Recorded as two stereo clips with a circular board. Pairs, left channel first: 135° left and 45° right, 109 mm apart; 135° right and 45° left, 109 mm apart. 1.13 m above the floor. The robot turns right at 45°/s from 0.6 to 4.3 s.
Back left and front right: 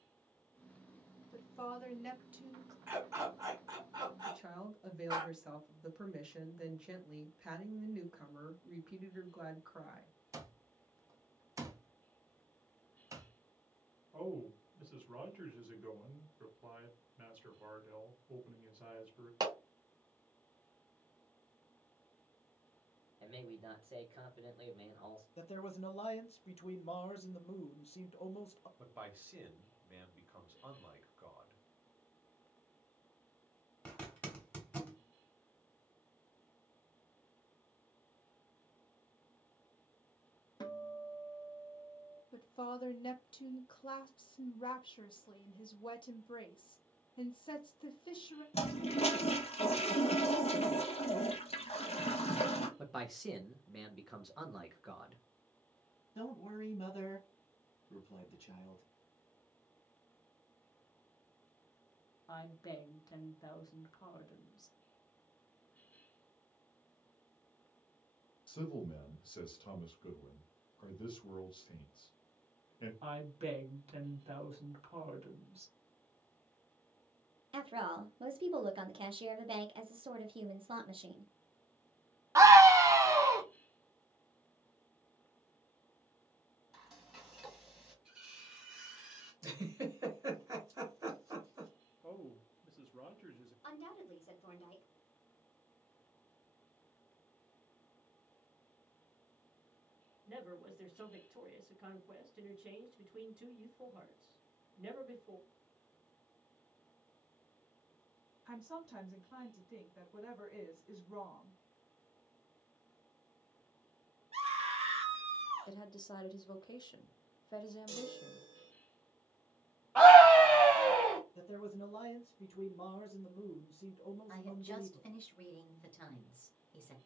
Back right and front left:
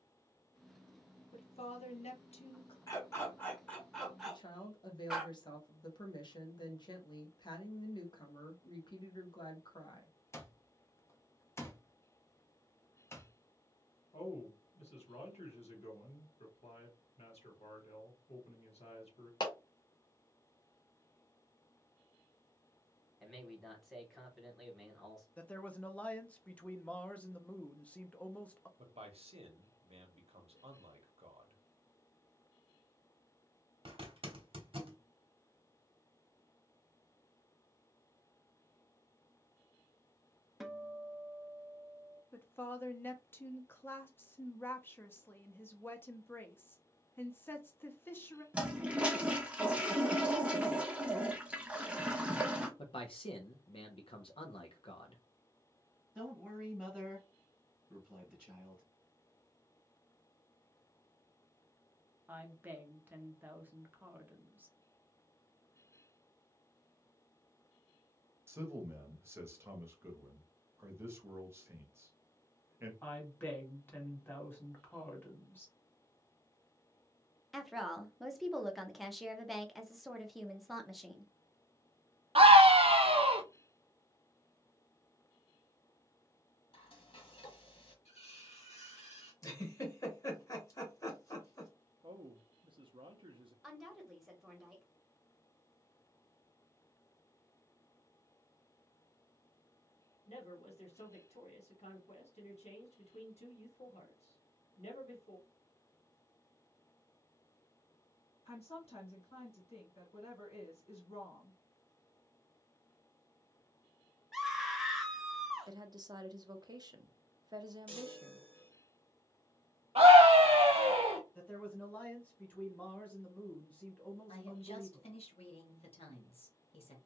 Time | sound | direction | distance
1.3 | a woman speaking | 165° right | 0.7 m
2.9 | a dog barking | 105° right | 1.0 m
4.2 | a woman speaking | 125° right | 0.8 m
10.3 | an alarm clock | 85° right | 0.5 m
14.1 | a man speaking | 125° right | 1.3 m
19.4 | a clap | 95° right | 0.7 m
23.2 | a man speaking | 45° right | 1.3 m
25.4 | a man speaking | 150° left | 0.5 m
28.8 | a man speaking | 30° left | 0.8 m
33.9 | a zipper | 60° left | 1.0 m
40.6 | a guitar | 130° left | 0.5 m
42.3 | a woman speaking | 160° left | 0.6 m
48.5 | a toilet flushing | 125° left | 0.5 m
52.8 | a man speaking | 135° right | 0.6 m
56.1 | a man speaking | 145° left | 1.3 m
62.3 | a woman speaking | 110° left | 0.6 m
68.5 | a man speaking | 105° left | 0.9 m
73.0 | a woman speaking | 65° right | 1.3 m
77.5 | a woman speaking | 45° right | 0.6 m
82.3 | a scream | 15° left | 0.6 m
86.7 | frying | 130° right | 1.6 m
88.0 | cutlery clinking | 130° right | 1.1 m
89.4 | a giggle | 90° right | 1.1 m
92.0 | a man speaking | 40° left | 0.6 m
93.6 | a woman speaking | 135° left | 1.0 m
100.3 | a man speaking | 125° right | 1.4 m
108.5 | a woman speaking | 135° right | 1.4 m
114.3 | a scream | 40° right | 1.0 m
115.7 | a woman speaking | 90° left | 0.5 m
117.9 | a chime | 60° right | 1.3 m
120.0 | a scream | 45° left | 1.1 m
121.3 | a man speaking | 150° left | 1.2 m
124.3 | a woman speaking | 150° right | 1.1 m